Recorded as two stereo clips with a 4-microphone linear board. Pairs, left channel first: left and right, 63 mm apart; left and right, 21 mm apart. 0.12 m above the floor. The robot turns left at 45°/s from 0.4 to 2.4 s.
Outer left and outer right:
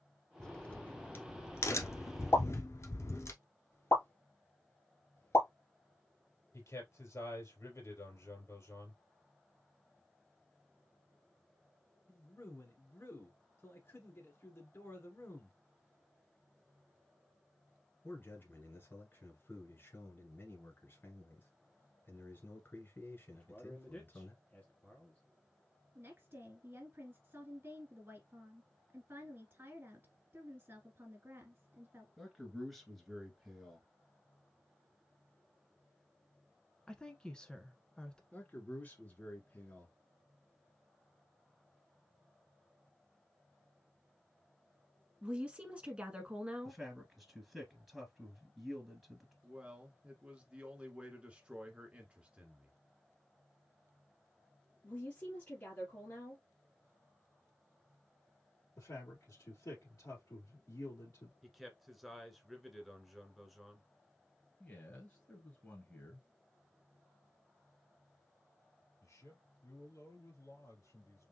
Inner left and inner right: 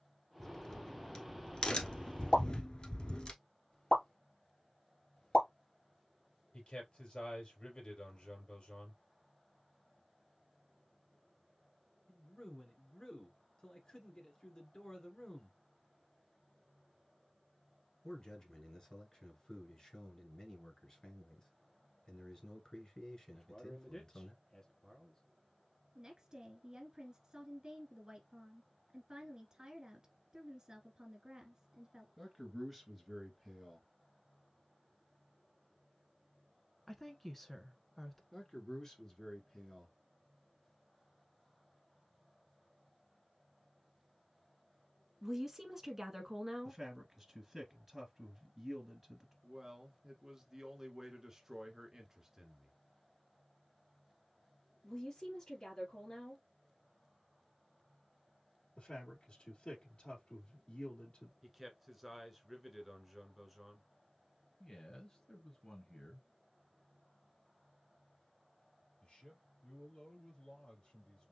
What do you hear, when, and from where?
0.4 s a crack: 10° left (ahead or behind), 1.0 m; by 3.3 s 45° left (ahead or behind), 1.0 m
2.3 s a pop: 40° left (ahead or behind), 2.5 m
6.5 s a man speaking: 50° left (ahead or behind), 2.5 m
12.1 s a man speaking: 40° left (ahead or behind), 1.6 m
18.0 s a man speaking: 35° left (ahead or behind), 1.9 m
23.3 s a man speaking: 20° left (ahead or behind), 1.4 m
25.9 s a woman speaking: 35° right (ahead or behind), 1.8 m
32.2 s a man speaking: centre (ahead or behind), 2 m
36.9 s a woman speaking: 10° left (ahead or behind), 1.1 m
38.3 s a man speaking: 25° left (ahead or behind), 1.8 m
45.2 s a woman speaking: 15° right (ahead or behind), 1.0 m
46.6 s a man speaking: 5° right (ahead or behind), 1.4 m
49.4 s a man speaking: 20° right (ahead or behind), 1.3 m
54.8 s a woman speaking: 35° left (ahead or behind), 2.0 m
58.8 s a man speaking: 55° left (ahead or behind), 2.5 m
61.4 s a man speaking: centre (ahead or behind), 1.2 m
64.6 s a man speaking: 20° left (ahead or behind), 2 m
69.0 s a man speaking: 50° left (ahead or behind), 2.5 m